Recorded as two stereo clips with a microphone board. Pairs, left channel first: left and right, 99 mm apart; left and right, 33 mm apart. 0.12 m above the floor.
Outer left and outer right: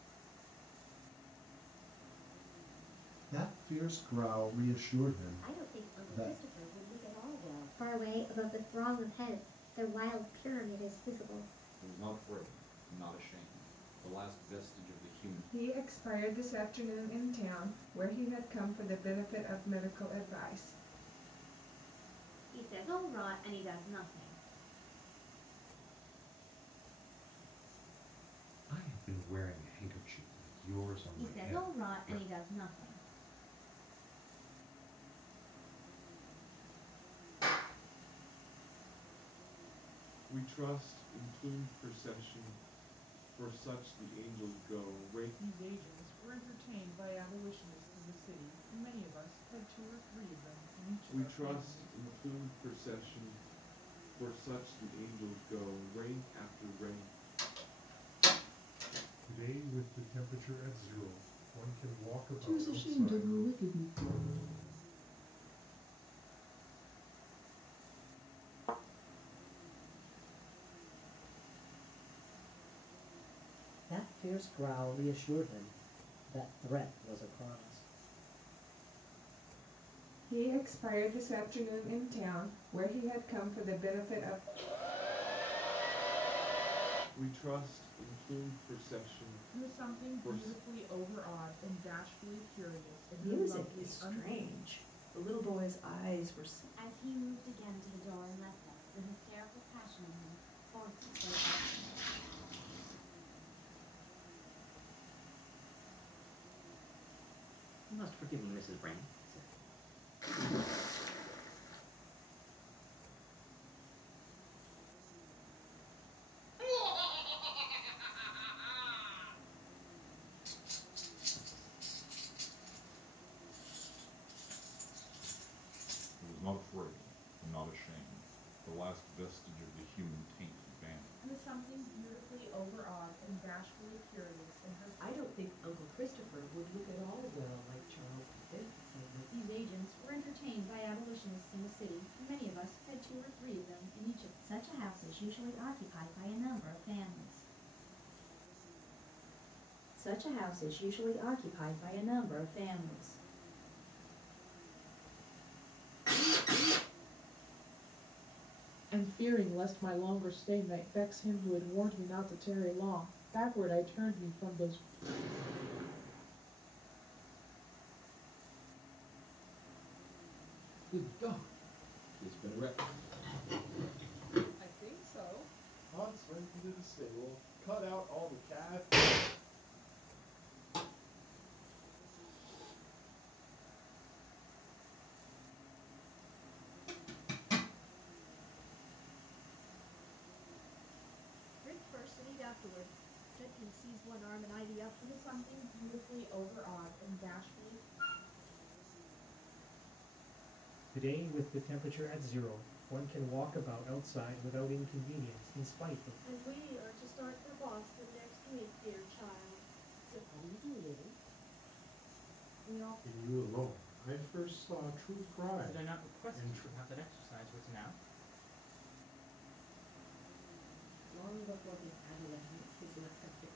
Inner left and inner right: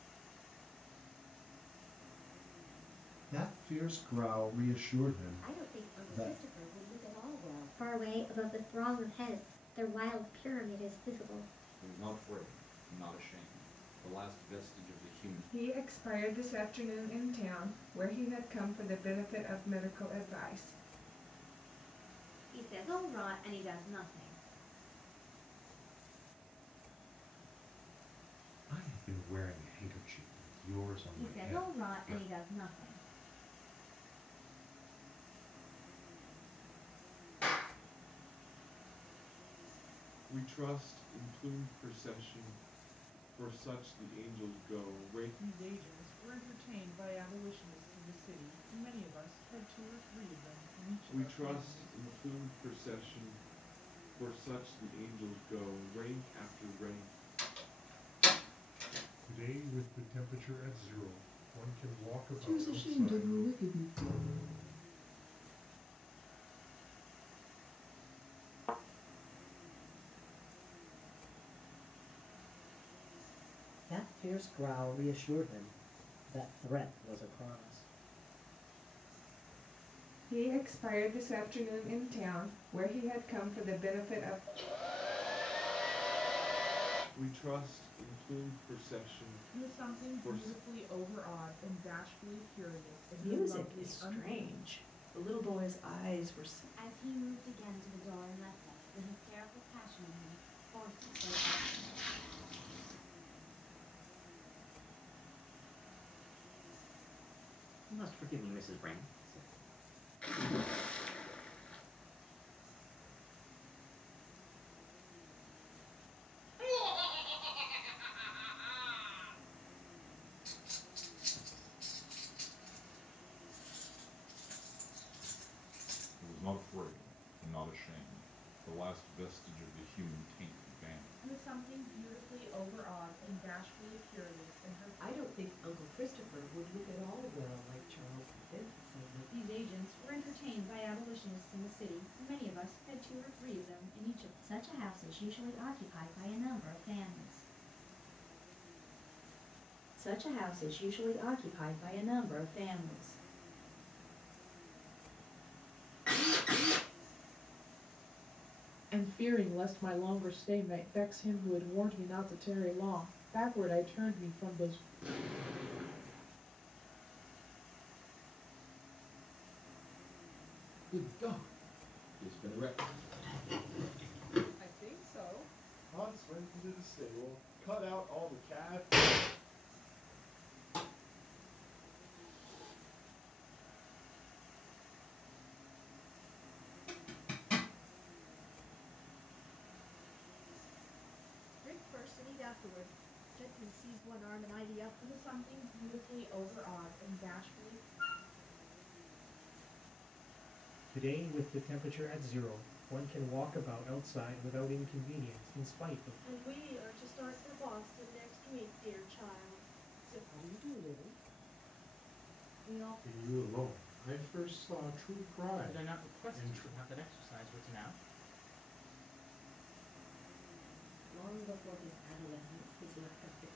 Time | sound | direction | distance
3.3 | a man speaking | 25° right (ahead or behind) | 1.1 m
5.4 | a woman speaking | 30° left (ahead or behind) | 2.0 m
7.8 | a woman speaking | 30° left (ahead or behind) | 1.2 m
11.8 | a man speaking | 20° left (ahead or behind) | 1.7 m
15.5 | a woman speaking | 30° left (ahead or behind) | 1.8 m
22.5 | a woman speaking | 15° left (ahead or behind) | 1.3 m
28.7 | a man speaking | 5° left (ahead or behind) | 1.9 m
31.2 | a woman speaking | 10° left (ahead or behind) | 2.0 m
37.4 | a clap | 45° left (ahead or behind) | 2.0 m
40.3 | a man speaking | 15° left (ahead or behind) | 1.3 m
45.4 | a woman speaking | 15° right (ahead or behind) | 1.0 m
51.1 | a man speaking | 30° left (ahead or behind) | 1.5 m
57.4 | a door slam | 35° left (ahead or behind) | 1.7 m
59.3 | a man speaking | 25° right (ahead or behind) | 1.3 m
62.4 | a woman speaking | 15° right (ahead or behind) | 1.1 m
64.0 | a thud | 30° left (ahead or behind) | 2.5 m
68.7 | a thud | 50° left (ahead or behind) | 0.6 m
73.9 | a man speaking | 30° left (ahead or behind) | 2 m
80.3 | a woman speaking | 30° right (ahead or behind) | 1.4 m
84.5 | a hair dryer | 20° left (ahead or behind) | 0.9 m
87.2 | a man speaking | 5° left (ahead or behind) | 1.2 m
89.5 | a woman speaking | 10° left (ahead or behind) | 1.9 m
93.2 | a woman speaking | 20° left (ahead or behind) | 1.3 m
96.8 | a woman speaking | 55° left (ahead or behind) | 3 m
101.0 | a splash | 25° left (ahead or behind) | 1.0 m
107.9 | a man speaking | 15° left (ahead or behind) | 1.2 m
110.2 | a splash | 35° left (ahead or behind) | 0.5 m
116.6 | laughter | 5° right (ahead or behind) | 1.8 m
120.5 | a dropped coin | 25° left (ahead or behind) | 2.5 m
126.2 | a man speaking | 5° right (ahead or behind) | 1.2 m
131.2 | a woman speaking | 30° left (ahead or behind) | 1.6 m
135.0 | a woman speaking | 10° left (ahead or behind) | 1.4 m
139.3 | a woman speaking | 40° left (ahead or behind) | 2 m
144.4 | a woman speaking | 20° right (ahead or behind) | 1.1 m
150.0 | a woman speaking | 25° left (ahead or behind) | 1.4 m
156.1 | a drill | 35° left (ahead or behind) | 1.6 m
158.9 | a woman speaking | 45° left (ahead or behind) | 2.5 m
164.9 | an explosion | 30° right (ahead or behind) | 1.4 m
170.9 | a man speaking | 25° left (ahead or behind) | 2.5 m
172.8 | chewing | 25° left (ahead or behind) | 1.4 m
174.6 | a woman speaking | 40° left (ahead or behind) | 2.0 m
175.9 | a man speaking | 30° left (ahead or behind) | 3 m
178.9 | an explosion | centre (ahead or behind) | 0.6 m
180.7 | a thud | 50° left (ahead or behind) | 1.8 m
186.9 | a zipper | 40° left (ahead or behind) | 2.5 m
191.6 | a woman speaking | centre (ahead or behind) | 1.3 m
195.0 | a woman speaking | 40° left (ahead or behind) | 3 m
198.0 | a flute | 40° left (ahead or behind) | 2 m
200.9 | a man speaking | 25° left (ahead or behind) | 1.7 m
206.2 | a woman speaking | 40° left (ahead or behind) | 2.5 m
210.3 | a woman speaking | 20° right (ahead or behind) | 1.2 m
213.0 | a man speaking | 20° left (ahead or behind) | 1.1 m
215.7 | a man speaking | 20° left (ahead or behind) | 1.9 m
221.1 | a woman speaking | 25° left (ahead or behind) | 2.5 m